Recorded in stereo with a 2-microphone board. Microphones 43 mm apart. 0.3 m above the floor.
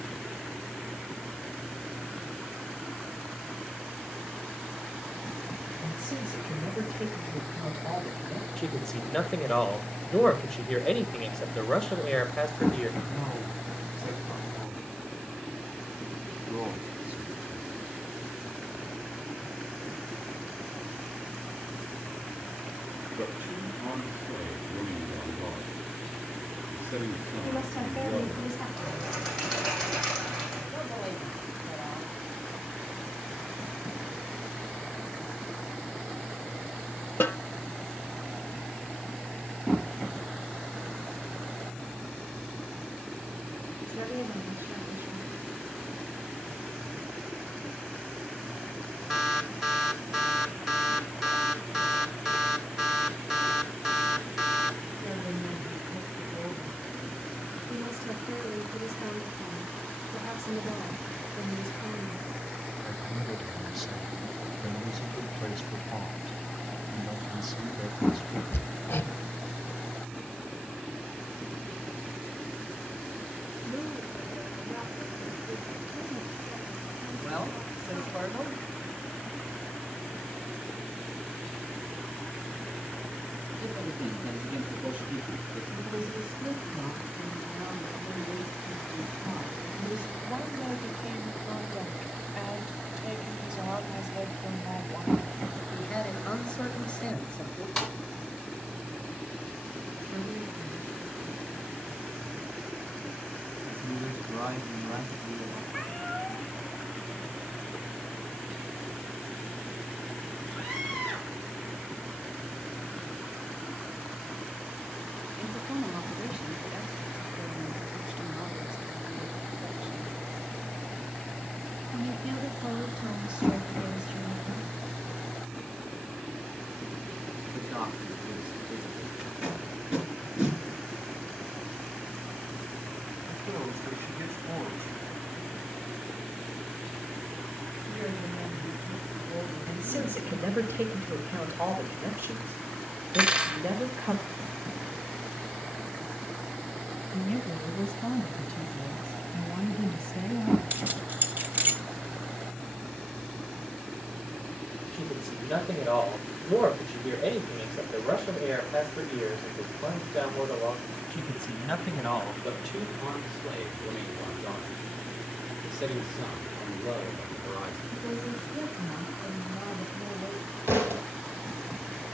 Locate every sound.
5.8 s a man speaking: 5° right (ahead or behind), 8.5 m
8.6 s a man speaking: 15° left (ahead or behind), 0.9 m
13.0 s a man speaking: 25° right (ahead or behind), 7.5 m
16.5 s a man speaking: 35° right (ahead or behind), 1.9 m
23.2 s a man speaking: 40° right (ahead or behind), 4 m
27.4 s a woman speaking: 5° left (ahead or behind), 1.9 m
28.8 s a bird: 5° left (ahead or behind), 7 m
30.7 s a man speaking: 10° left (ahead or behind), 6 m
37.2 s a snare drum: 55° left (ahead or behind), 0.6 m
43.8 s a woman speaking: 55° right (ahead or behind), 4 m
49.1 s an alarm: 5° right (ahead or behind), 1.7 m
54.9 s a woman speaking: 5° left (ahead or behind), 7.5 m
57.7 s a woman speaking: centre (ahead or behind), 5 m
62.8 s a man speaking: 5° left (ahead or behind), 1.1 m
68.5 s hammering: 65° left (ahead or behind), 0.5 m
73.6 s a woman speaking: 30° right (ahead or behind), 4.5 m
77.2 s a man speaking: 15° right (ahead or behind), 3 m
83.6 s a man speaking: 30° right (ahead or behind), 4 m
85.7 s a woman speaking: 20° right (ahead or behind), 3 m
90.2 s a woman speaking: 15° right (ahead or behind), 1.5 m
95.7 s a woman speaking: 30° left (ahead or behind), 1.1 m
97.8 s a snare drum: 5° left (ahead or behind), 3 m
99.9 s a woman speaking: 65° right (ahead or behind), 5 m
103.7 s a man speaking: 55° right (ahead or behind), 2 m
105.7 s a cat meowing: centre (ahead or behind), 1.2 m
110.5 s a scream: 10° right (ahead or behind), 9 m
115.4 s a woman speaking: 20° right (ahead or behind), 0.9 m
121.9 s a woman speaking: 20° right (ahead or behind), 1.9 m
127.5 s a man speaking: 30° right (ahead or behind), 2.5 m
129.2 s tape being pulled: 20° right (ahead or behind), 4 m
133.3 s a man speaking: 60° right (ahead or behind), 4.5 m
137.9 s a woman speaking: 25° right (ahead or behind), 2.5 m
139.7 s a man speaking: 60° right (ahead or behind), 4 m
143.1 s cutlery clinking: 25° right (ahead or behind), 0.6 m
147.1 s a woman speaking: 25° left (ahead or behind), 1.7 m
150.7 s keys jangling: 45° right (ahead or behind), 0.9 m
154.9 s a man speaking: 5° right (ahead or behind), 8.5 m
161.1 s a man speaking: 20° left (ahead or behind), 2 m
162.4 s a man speaking: 5° right (ahead or behind), 6 m
167.9 s a woman speaking: 5° left (ahead or behind), 8.5 m
170.7 s a thud: 70° right (ahead or behind), 3 m